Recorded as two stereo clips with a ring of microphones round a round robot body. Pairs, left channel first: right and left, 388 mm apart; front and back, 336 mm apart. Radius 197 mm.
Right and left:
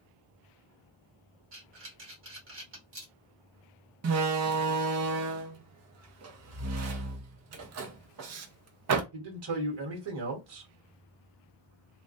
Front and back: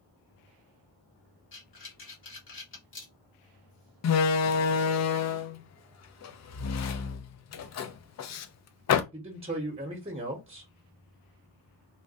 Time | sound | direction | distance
1.5 | breathing | 40° left | 1.4 m
4.0 | a door slam | 40° left | 0.6 m
9.1 | a man speaking | 105° left | 1.0 m